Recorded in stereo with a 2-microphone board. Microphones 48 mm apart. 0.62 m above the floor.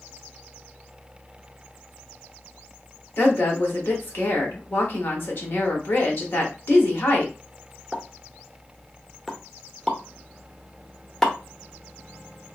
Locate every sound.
3.2 s a woman speaking: 50° left (ahead or behind), 1.3 m
7.9 s a pop: 10° left (ahead or behind), 0.7 m